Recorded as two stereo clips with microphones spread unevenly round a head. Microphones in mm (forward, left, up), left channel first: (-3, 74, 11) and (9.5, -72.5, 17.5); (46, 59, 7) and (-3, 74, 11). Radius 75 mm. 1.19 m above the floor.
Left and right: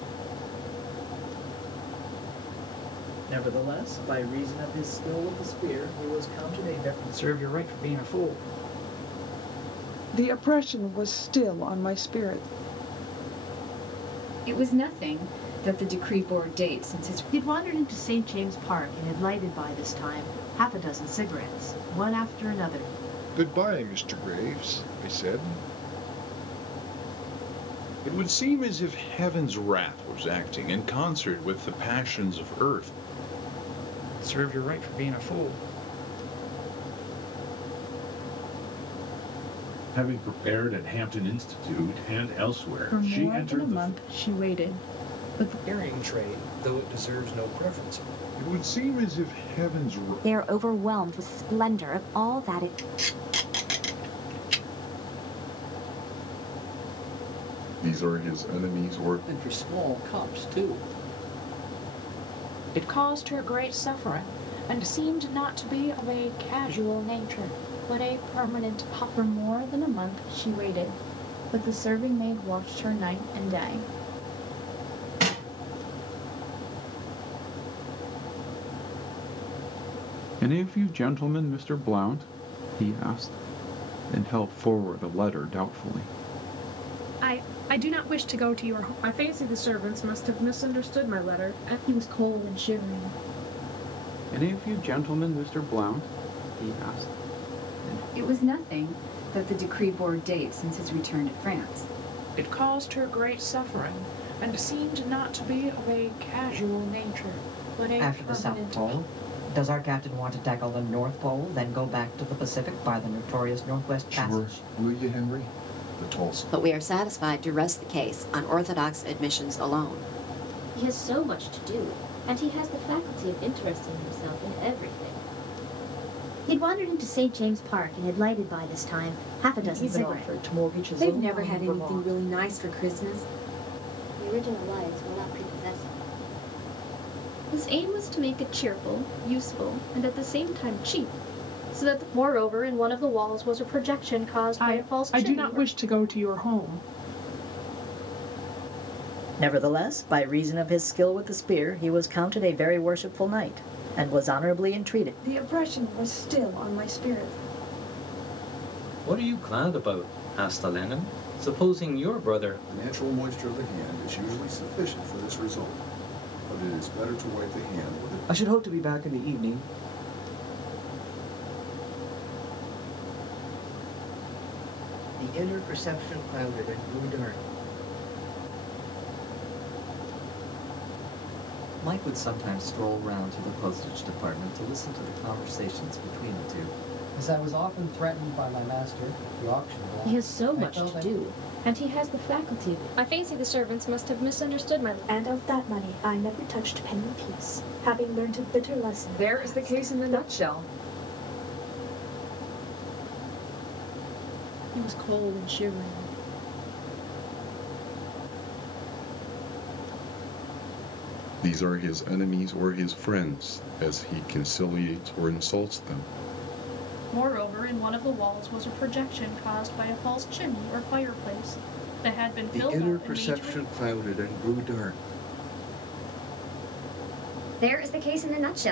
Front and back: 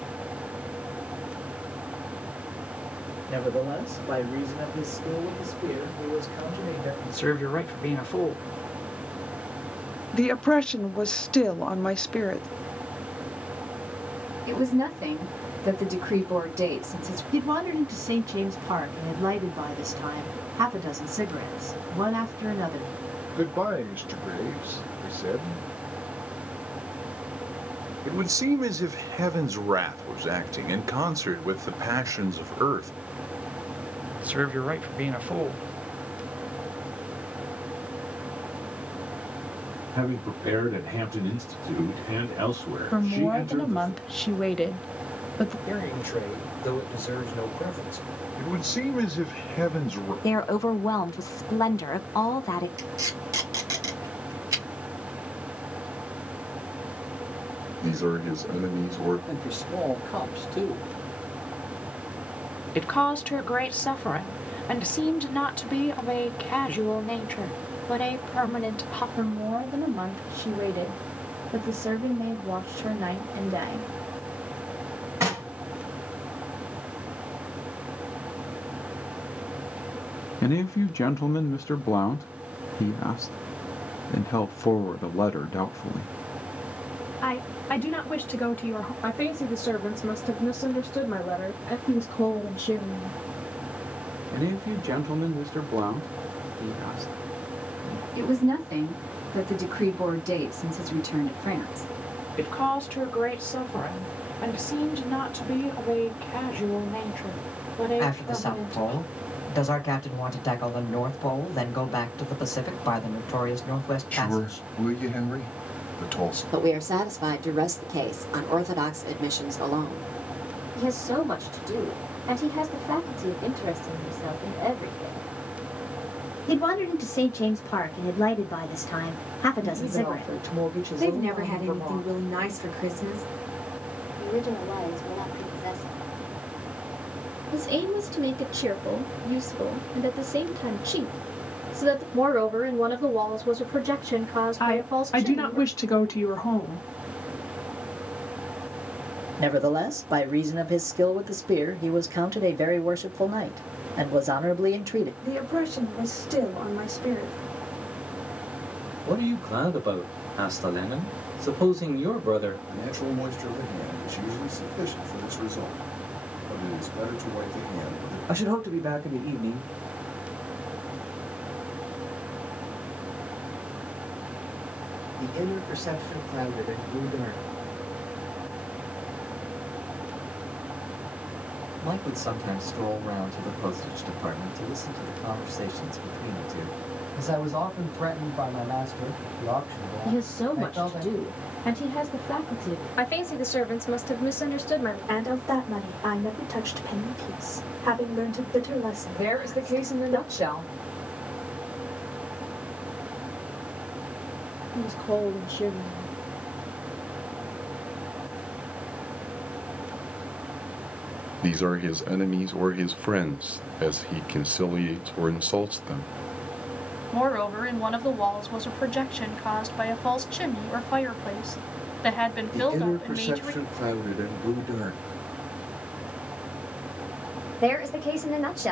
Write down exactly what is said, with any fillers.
Nevertheless, by reason of his skill with the spear, he was counted a veteran. Serve you right for being a fool. The oppression was still on my spirit. It was nothing that the decree bore date since his... He'd wandered into Saint James Park and had lighted by this time half a dozen cigarettes, one after another. Goodbye, Mister Graves, he said. It would seem as if heaven's wrath was acting in concert with the passions of earth. Serve you right for being a fool. Having prepared at Hampton Institute and elsewhere, for she more than a month she waited. But the carrying trade, though it deserves no preference, it would seem as if heaven's... They are overwhelmed with splendor of all that it... These are his enemies' work. And for small cups, too. It caused her great suffering, and seemed not to be of a casual nature, but a permanent... For more than a month she waited, but the serving maid watched her night and day. Any of you gentlemen, Mister Blount? He asked, and held forward a letter doubtfully. I... I do not wish to go to your home. I fancy the servants must have misunderstood my letter. He was cold and shivering. Any of you gentlemen, Mister Blount? He asked. And it was nothing that the decree bore date since his return to France. It caused her great suffering, and seemed not to be of a casual nature, but a After the South Pole, does our captain want to tackle the North Pole, then go back to the Pacific by the notorious Northwest Passage? Sure. Will you, Henry? The Tulsa. But we are satisfied to rest the case on orthodox admissions alone. He has so much to do, and he has the faculty of interesting himself in everything. He'd wandered into Saint James Park and had lighted by this time half a dozen cigarettes. They've never had anything really nice for Christmas. The original lights were not prepossessing. His aim was to make it cheerful, useful, and at the same time cheap. So that, the, moreover, in one of the walls was a projection caused I, by a false chimney. I do not wish to go to your home. Nevertheless, by reason of his skill with the spear, he was counted a very worshipful knight, and was honorably entreated. The oppression was still on my spirit. What are you glad about? asked Olenin. Supposing your brother... The natural moisture of the hand is usually sufficient for this result, but it is better to wipe the hand with it. I should hope to be back in the evening. The inner perception clouded and grew dark. Mike would sometimes stroll round to the postage department to listen to the conversations between the two. As I was often threatened by my master, the auction block, he has so much to I... do, and he has the faculty of it. I fancy the servants must have misunderstood my... And of that money I never touched penny piece, having learned a bitter lesson. There is the case in a nutshell. He was cold and shivering. These are his enemies or his friends, as he conciliates or insults them. Moreover, in one of the walls was a projection caused by a false chimney or fireplace that had been filled up and made to... The inner perception clouded and grew dark. There is the case in a nutshell.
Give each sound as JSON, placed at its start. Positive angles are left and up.
{"t": 3.3, "sound": "a man speaking", "azimuth_deg": -105, "distance_m": 1.0}
{"t": 7.0, "sound": "a man speaking", "azimuth_deg": 40, "distance_m": 0.9}
{"t": 10.1, "sound": "a woman speaking", "azimuth_deg": 50, "distance_m": 0.5}
{"t": 14.5, "sound": "a woman speaking", "azimuth_deg": -135, "distance_m": 2.5}
{"t": 17.3, "sound": "a woman speaking", "azimuth_deg": 180, "distance_m": 1.6}
{"t": 23.4, "sound": "a man speaking", "azimuth_deg": -125, "distance_m": 0.5}
{"t": 28.1, "sound": "a man speaking", "azimuth_deg": 145, "distance_m": 0.6}
{"t": 34.1, "sound": "a man speaking", "azimuth_deg": 100, "distance_m": 0.8}
{"t": 39.9, "sound": "a man speaking", "azimuth_deg": -140, "distance_m": 1.7}
{"t": 42.9, "sound": "a woman speaking", "azimuth_deg": 65, "distance_m": 0.9}
{"t": 45.7, "sound": "a man speaking", "azimuth_deg": -65, "distance_m": 1.1}
{"t": 48.4, "sound": "a man speaking", "azimuth_deg": 60, "distance_m": 0.8}
{"t": 50.2, "sound": "a woman speaking", "azimuth_deg": -15, "distance_m": 0.5}
{"t": 52.8, "sound": "tape being pulled", "azimuth_deg": -170, "distance_m": 2.5}
{"t": 57.8, "sound": "a man speaking", "azimuth_deg": -165, "distance_m": 2.0}
{"t": 59.3, "sound": "a man speaking", "azimuth_deg": -115, "distance_m": 1.1}
{"t": 62.8, "sound": "a woman speaking", "azimuth_deg": 40, "distance_m": 0.8}
{"t": 69.2, "sound": "a woman speaking", "azimuth_deg": -150, "distance_m": 1.1}
{"t": 75.2, "sound": "knocking", "azimuth_deg": -130, "distance_m": 1.8}
{"t": 80.4, "sound": "a man speaking", "azimuth_deg": 5, "distance_m": 0.5}
{"t": 87.2, "sound": "a woman speaking", "azimuth_deg": -80, "distance_m": 0.5}
{"t": 89.0, "sound": "a woman speaking", "azimuth_deg": -100, "distance_m": 0.7}
{"t": 91.9, "sound": "a woman speaking", "azimuth_deg": -60, "distance_m": 0.8}
{"t": 94.3, "sound": "a man speaking", "azimuth_deg": 175, "distance_m": 0.9}
{"t": 98.2, "sound": "a woman speaking", "azimuth_deg": -165, "distance_m": 2.5}
{"t": 102.4, "sound": "a woman speaking", "azimuth_deg": -85, "distance_m": 1.1}
{"t": 108.0, "sound": "a man speaking", "azimuth_deg": -20, "distance_m": 1.6}
{"t": 114.1, "sound": "a man speaking", "azimuth_deg": 40, "distance_m": 1.5}
{"t": 116.5, "sound": "a woman speaking", "azimuth_deg": -175, "distance_m": 0.9}
{"t": 120.8, "sound": "a woman speaking", "azimuth_deg": -145, "distance_m": 1.9}
{"t": 126.5, "sound": "a woman speaking", "azimuth_deg": -20, "distance_m": 0.8}
{"t": 129.6, "sound": "a woman speaking", "azimuth_deg": -160, "distance_m": 2.5}
{"t": 131.0, "sound": "a woman speaking", "azimuth_deg": -155, "distance_m": 2.0}
{"t": 134.2, "sound": "a woman speaking", "azimuth_deg": -20, "distance_m": 1.3}
{"t": 137.5, "sound": "a woman speaking", "azimuth_deg": -175, "distance_m": 2.0}
{"t": 142.1, "sound": "a woman speaking", "azimuth_deg": -170, "distance_m": 2.5}
{"t": 144.6, "sound": "a woman speaking", "azimuth_deg": -20, "distance_m": 0.9}
{"t": 149.4, "sound": "a man speaking", "azimuth_deg": -160, "distance_m": 0.7}
{"t": 155.2, "sound": "a woman speaking", "azimuth_deg": -145, "distance_m": 2.5}
{"t": 159.1, "sound": "a man speaking", "azimuth_deg": -170, "distance_m": 1.5}
{"t": 162.7, "sound": "a man speaking", "azimuth_deg": -155, "distance_m": 2.0}
{"t": 168.3, "sound": "a man speaking", "azimuth_deg": -145, "distance_m": 0.9}
{"t": 175.2, "sound": "a man speaking", "azimuth_deg": -165, "distance_m": 2.0}
{"t": 181.8, "sound": "a man speaking", "azimuth_deg": -155, "distance_m": 1.6}
{"t": 187.2, "sound": "a man speaking", "azimuth_deg": -145, "distance_m": 3.0}
{"t": 190.1, "sound": "a woman speaking", "azimuth_deg": -85, "distance_m": 0.5}
{"t": 193.0, "sound": "a woman speaking", "azimuth_deg": -35, "distance_m": 0.9}
{"t": 195.1, "sound": "a woman speaking", "azimuth_deg": -150, "distance_m": 2.5}
{"t": 199.2, "sound": "a woman speaking", "azimuth_deg": -155, "distance_m": 2.0}
{"t": 204.8, "sound": "a woman speaking", "azimuth_deg": -75, "distance_m": 0.8}
{"t": 211.4, "sound": "a man speaking", "azimuth_deg": 95, "distance_m": 0.6}
{"t": 217.1, "sound": "a woman speaking", "azimuth_deg": 55, "distance_m": 1.2}
{"t": 222.5, "sound": "a man speaking", "azimuth_deg": -175, "distance_m": 1.2}
{"t": 227.6, "sound": "a woman speaking", "azimuth_deg": -115, "distance_m": 1.3}